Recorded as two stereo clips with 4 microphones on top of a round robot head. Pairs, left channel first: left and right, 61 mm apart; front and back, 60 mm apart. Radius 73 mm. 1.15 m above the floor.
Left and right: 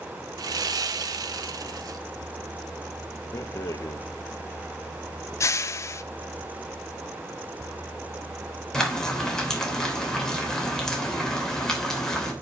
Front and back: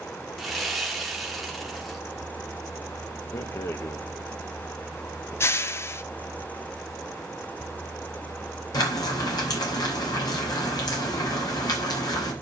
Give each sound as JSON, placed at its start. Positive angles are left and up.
{"t": 0.4, "sound": "sawing", "azimuth_deg": -90, "distance_m": 1.2}
{"t": 3.3, "sound": "a rattle", "azimuth_deg": 50, "distance_m": 0.7}
{"t": 8.7, "sound": "frying", "azimuth_deg": 10, "distance_m": 3.0}